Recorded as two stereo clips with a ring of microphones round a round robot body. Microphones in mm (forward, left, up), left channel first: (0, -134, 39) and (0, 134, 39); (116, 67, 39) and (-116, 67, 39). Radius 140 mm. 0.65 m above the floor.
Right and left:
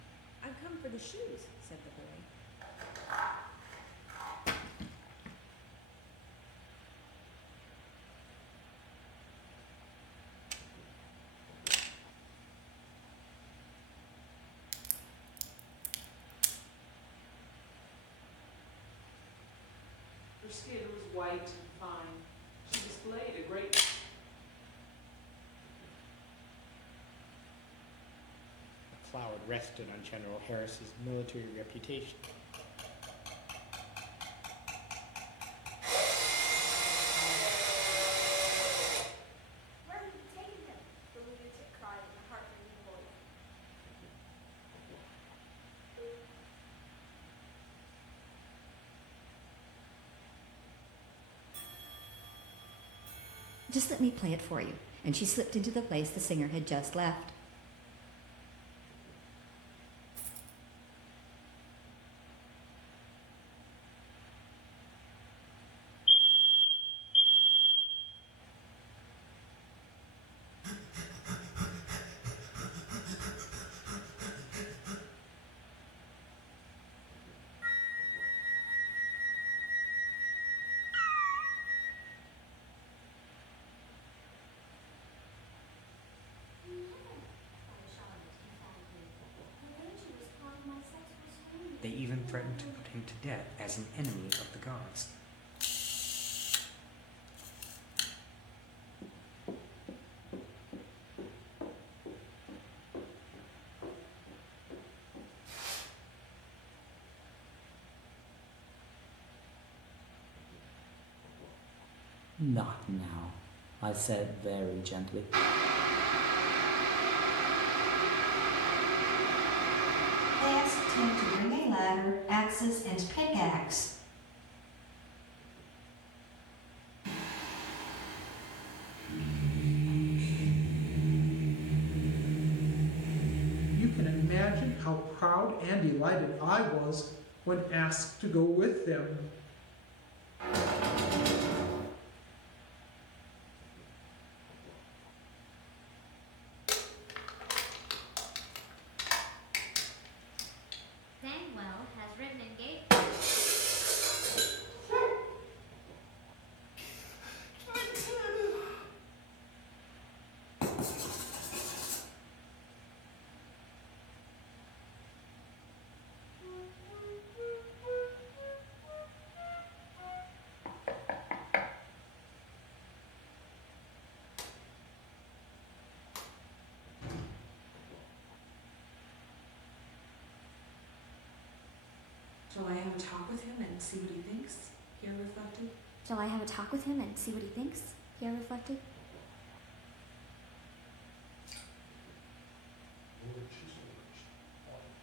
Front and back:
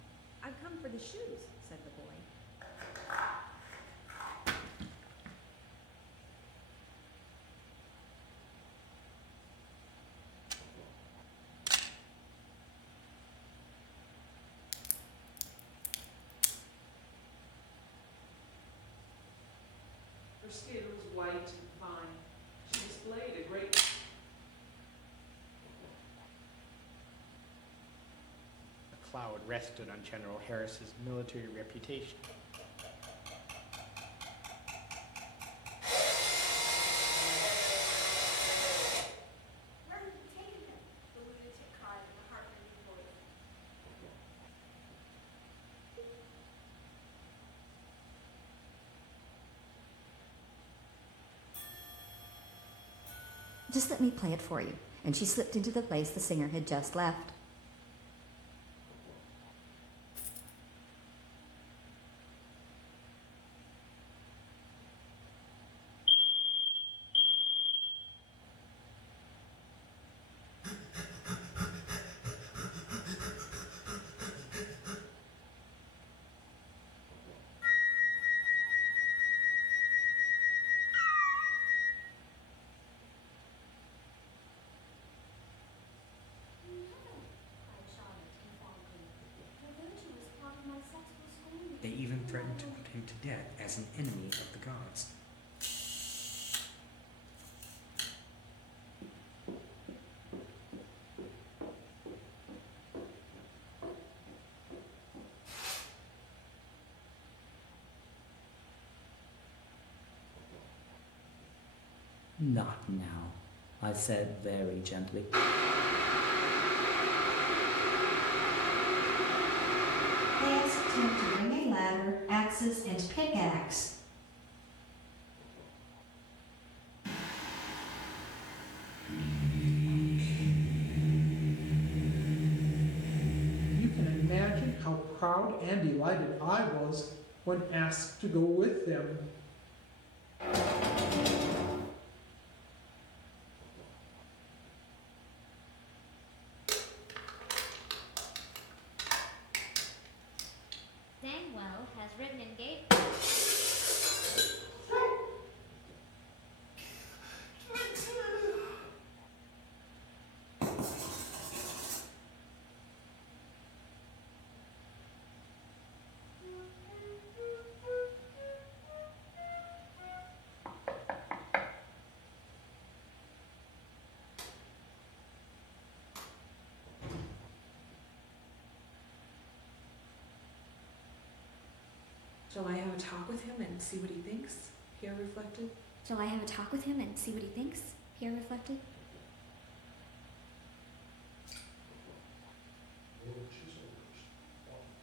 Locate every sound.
0.4 s a woman speaking: 80° right, 0.9 m
2.6 s scissors: 80° left, 2.5 m
4.5 s a splash: 145° right, 0.8 m
10.5 s a camera shutter: 120° left, 0.6 m
14.7 s a crack: 40° left, 0.7 m
20.4 s a woman speaking: 55° right, 3 m
22.7 s a camera shutter: 155° right, 1.4 m
28.9 s a man speaking: 95° right, 0.6 m
32.2 s cutlery clinking: 120° right, 4 m
35.8 s a drill: 40° left, 4 m
39.8 s a woman speaking: 10° left, 3.5 m
46.0 s a cowbell: 115° right, 2.5 m
51.5 s a bell: 60° left, 5.5 m
53.7 s a woman speaking: 115° left, 0.5 m
60.2 s a dropped coin: 35° left, 0.9 m
66.1 s a fire alarm: 45° right, 1.6 m
70.6 s breathing: 95° left, 1.8 m
77.6 s a flute: 5° left, 0.8 m
80.9 s a cat meowing: 110° left, 0.8 m
86.6 s a woman speaking: 50° left, 5 m
91.8 s a man speaking: 5° right, 1.2 m
94.0 s a camera shutter: 80° right, 0.9 m
99.0 s running footsteps: straight behind, 0.7 m; by 105.3 s 125° right, 3.5 m
105.5 s tearing paper: 55° left, 5.5 m
112.4 s a man speaking: 30° left, 1.0 m
115.3 s boiling: 80° left, 1.6 m
120.4 s a woman speaking: 80° right, 5 m
127.0 s singing: 75° left, 3 m
133.8 s a woman speaking: 65° right, 1.6 m
140.4 s knocking: 60° left, 2.5 m
146.7 s crumpling: 130° right, 1.4 m
151.2 s a woman speaking: 60° left, 1.5 m
152.9 s breaking glass: 30° left, 2.5 m
156.8 s a sneeze: 85° right, 3.5 m
160.6 s writing: 115° right, 2.5 m
166.4 s a flute: 35° right, 0.7 m
170.7 s knocking: 80° right, 0.6 m
174.4 s a drawer: 85° right, 2 m
177.0 s an explosion: 60° right, 2.5 m
182.5 s a woman speaking: 85° left, 2.5 m
186.1 s a woman speaking: 165° left, 1.0 m
191.5 s dripping: 30° right, 2 m
193.1 s a man speaking: 110° right, 4 m